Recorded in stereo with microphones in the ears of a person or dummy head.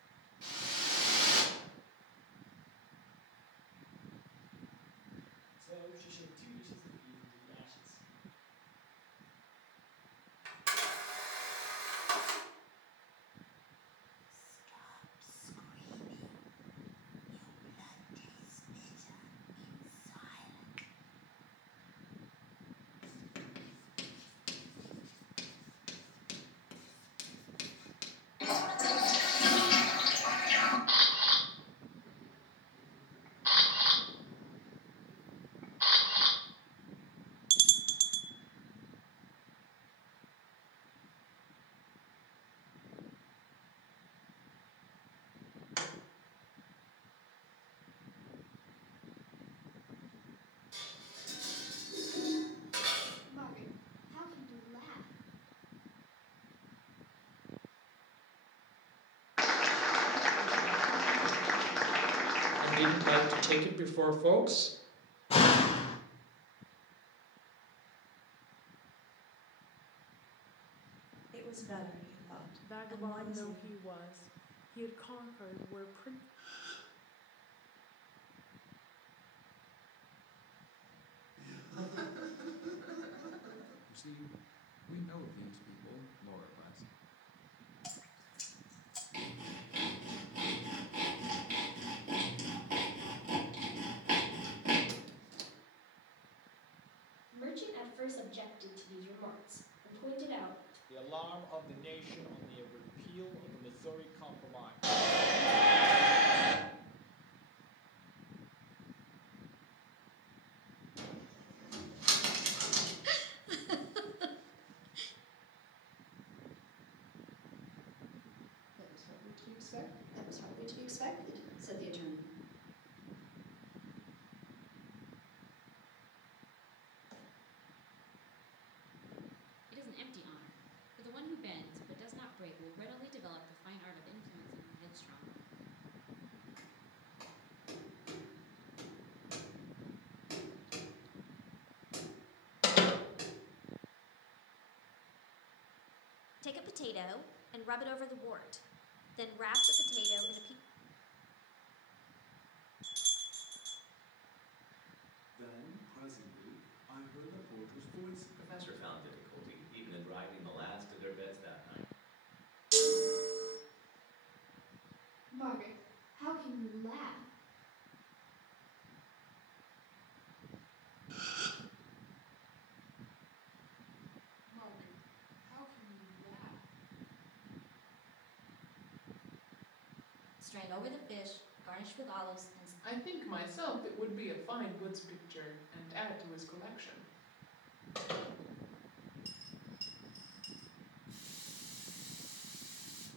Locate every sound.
0.4 s a whoosh: 35° right (ahead or behind), 2.5 m
5.6 s a man speaking: 20° right (ahead or behind), 2 m
10.4 s a camera shutter: 70° right (ahead or behind), 2.5 m
14.3 s whispering: 10° left (ahead or behind), 1.1 m
20.8 s a finger snap: centre (ahead or behind), 0.5 m
23.0 s writing: 75° left (ahead or behind), 1.1 m
28.4 s a toilet flushing: 20° left (ahead or behind), 1.1 m
30.9 s a camera shutter: 5° right (ahead or behind), 1.1 m
37.5 s a bell: 70° right (ahead or behind), 0.5 m
45.8 s chopping: 60° right (ahead or behind), 1.5 m
50.7 s dishes clattering: 65° right (ahead or behind), 4 m
53.3 s a woman speaking: 40° right (ahead or behind), 3 m
59.4 s a clap: 10° left (ahead or behind), 0.7 m
62.6 s a woman speaking: 65° right (ahead or behind), 1.3 m
65.3 s a door slam: 40° left (ahead or behind), 0.5 m
71.3 s a woman speaking: 10° left (ahead or behind), 1.4 m
72.6 s a woman speaking: 5° left (ahead or behind), 0.5 m
76.4 s a gasp: 60° right (ahead or behind), 3 m
81.4 s laughter: 60° right (ahead or behind), 1.1 m
83.9 s a man speaking: 80° left, 0.7 m
87.8 s dripping: 10° left (ahead or behind), 0.9 m
89.1 s sawing: 35° right (ahead or behind), 2 m
94.9 s a squeak: 70° right (ahead or behind), 0.9 m
97.3 s a woman speaking: 55° right (ahead or behind), 4 m
100.9 s a man speaking: 10° left (ahead or behind), 0.9 m
104.8 s a shout: 55° right (ahead or behind), 2.5 m
111.0 s a cupboard door: 80° right, 2.5 m
113.0 s a giggle: 75° right (ahead or behind), 0.6 m
118.8 s a woman speaking: 60° right (ahead or behind), 0.9 m
120.1 s a woman speaking: 70° right (ahead or behind), 4 m
127.1 s a bird: 85° right, 2 m
129.7 s a woman speaking: 55° right (ahead or behind), 0.7 m
136.6 s knocking: 40° right (ahead or behind), 4 m
142.6 s a door slam: 45° left (ahead or behind), 0.9 m
146.4 s a woman speaking: 80° left, 0.6 m
149.5 s a bell: 70° right (ahead or behind), 3 m
155.3 s a man speaking: 50° right (ahead or behind), 2 m
158.4 s a man speaking: 65° right (ahead or behind), 3.5 m
162.7 s a chime: 75° right (ahead or behind), 0.7 m
165.3 s a woman speaking: 40° right (ahead or behind), 1.4 m
171.1 s a gasp: 50° right (ahead or behind), 0.7 m
174.5 s a woman speaking: 80° right, 2 m
180.4 s a woman speaking: 65° right (ahead or behind), 1.8 m
182.8 s a woman speaking: 20° left (ahead or behind), 1.3 m
187.9 s a door slam: centre (ahead or behind), 1.4 m
189.2 s a dropped coin: 20° right (ahead or behind), 1.2 m
191.1 s a running tap: 55° right (ahead or behind), 2.5 m